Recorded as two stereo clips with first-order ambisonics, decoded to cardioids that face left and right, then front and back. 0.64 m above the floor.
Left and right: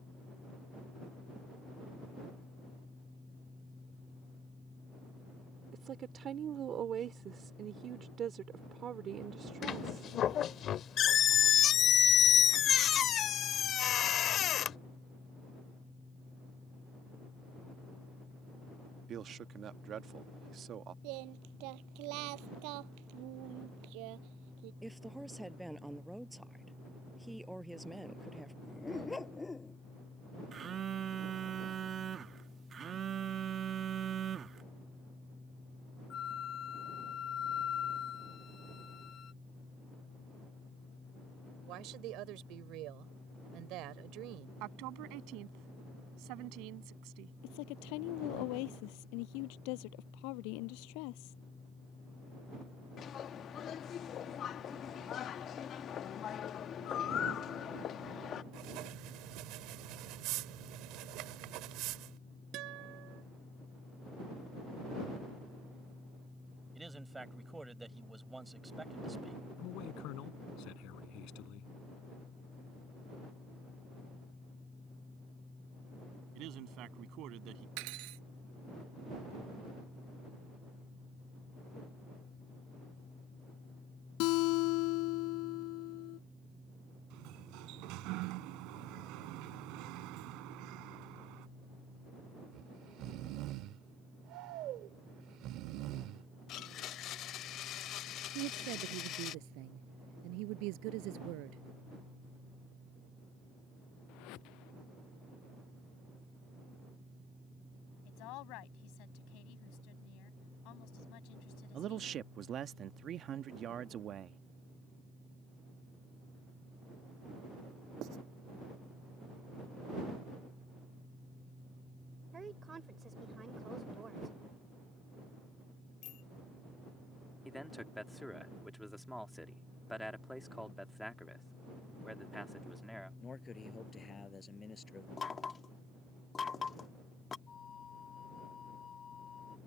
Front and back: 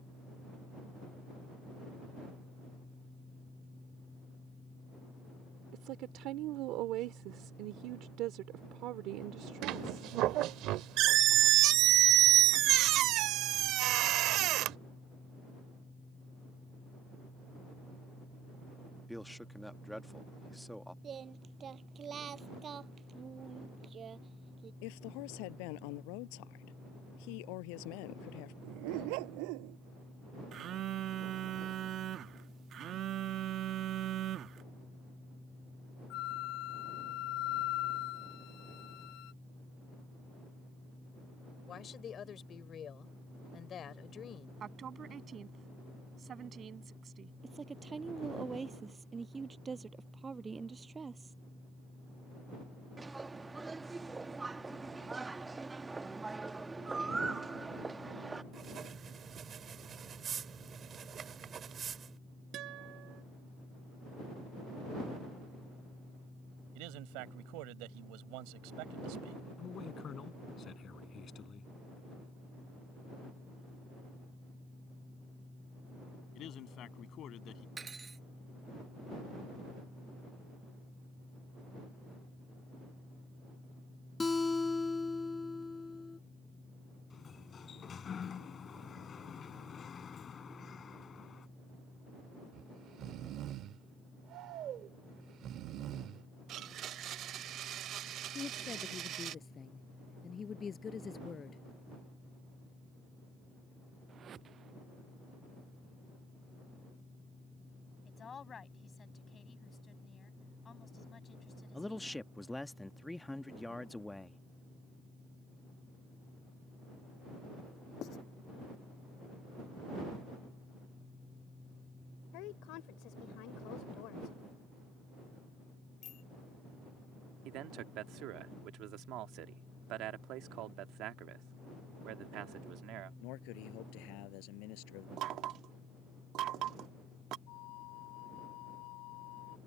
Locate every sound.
5.7 s a woman speaking: 150° right
9.6 s a squeak: 140° left
19.1 s a man speaking: 85° right
21.0 s singing: 115° right
24.8 s a woman speaking: straight ahead
28.6 s a dog barking: 170° left
30.5 s a phone buzzing: 145° right
36.1 s a flute: 35° left
41.7 s a woman speaking: 55° right
44.6 s a woman speaking: 115° right
47.4 s a woman speaking: 105° left
53.0 s a bird: 105° left
58.5 s writing: 115° right
62.5 s a guitar: 130° right
66.8 s a man speaking: 175° right
69.6 s a man speaking: 60° left
76.3 s a man speaking: 50° right
77.8 s cutlery clinking: 105° right
84.2 s a guitar: 75° left
87.1 s a sliding door: 65° right
92.5 s snoring: 130° right
96.5 s a blender: 130° left
98.3 s a woman speaking: 65° right
104.1 s a whoosh: 115° left
108.0 s a woman speaking: 65° left
111.7 s a man speaking: 75° right
118.0 s writing: 45° right
122.3 s a woman speaking: 20° right
126.0 s a bicycle bell: 50° left
127.5 s a man speaking: 175° left
133.2 s a man speaking: 20° left
135.2 s knocking: 150° left
137.5 s a flute: 25° left